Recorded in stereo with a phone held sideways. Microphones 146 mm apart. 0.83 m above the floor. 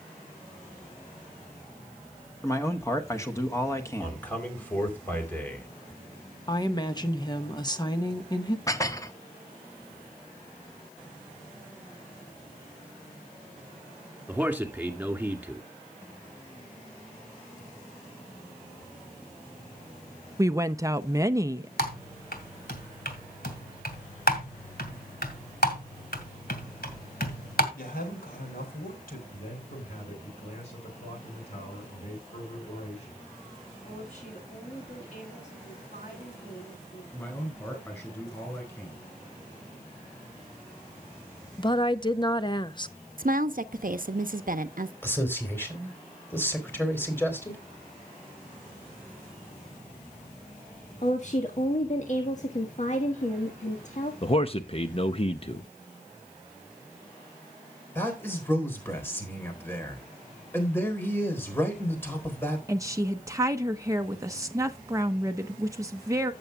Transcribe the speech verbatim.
For my own part, I shall do all I can. On coming forth by day. I imagine him assigning in his... The horse had paid no heed to. We went out many. You haven't got enough work to do. Yanked from habit, he glanced at the clock in the tower and made further oration. Oh, if she had only been able to confide in him. For my own part, I shall do all I can. But I did not ask. Smiles decked the face of Missus Bennet as... Association, the secretary suggested? Oh, if she'd only been able to confide in him and tell... The horse had paid no heed to. That is Rosebreast singing up there. And there he is, right in the top of that... And she had tied her hair with a snuff brown ribbon, which was very...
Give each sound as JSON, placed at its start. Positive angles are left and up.
{"t": 2.4, "sound": "a man speaking", "side_deg": 20, "distance_m": 1.1}
{"t": 4.0, "sound": "a man speaking", "side_deg": 10, "distance_m": 3.0}
{"t": 6.5, "sound": "a woman speaking", "side_deg": 25, "distance_m": 1.1}
{"t": 8.7, "sound": "dishes clattering", "side_deg": 20, "distance_m": 0.9}
{"t": 14.3, "sound": "a man speaking", "side_deg": -10, "distance_m": 2.0}
{"t": 20.4, "sound": "a woman speaking", "side_deg": -20, "distance_m": 0.5}
{"t": 21.8, "sound": "typing on a keyboard", "side_deg": 80, "distance_m": 2.5}
{"t": 27.7, "sound": "a man speaking", "side_deg": 70, "distance_m": 4.5}
{"t": 29.3, "sound": "a man speaking", "side_deg": 40, "distance_m": 9.5}
{"t": 33.9, "sound": "a woman speaking", "side_deg": 45, "distance_m": 10.0}
{"t": 37.1, "sound": "a man speaking", "side_deg": 15, "distance_m": 8.0}
{"t": 41.6, "sound": "a woman speaking", "side_deg": 30, "distance_m": 0.7}
{"t": 43.2, "sound": "a woman speaking", "side_deg": -65, "distance_m": 0.7}
{"t": 45.0, "sound": "a man speaking", "side_deg": 15, "distance_m": 3.0}
{"t": 51.0, "sound": "a woman speaking", "side_deg": 50, "distance_m": 1.5}
{"t": 54.2, "sound": "a man speaking", "side_deg": 40, "distance_m": 0.6}
{"t": 58.0, "sound": "a man speaking", "side_deg": 15, "distance_m": 4.0}
{"t": 62.7, "sound": "a woman speaking", "side_deg": -20, "distance_m": 0.7}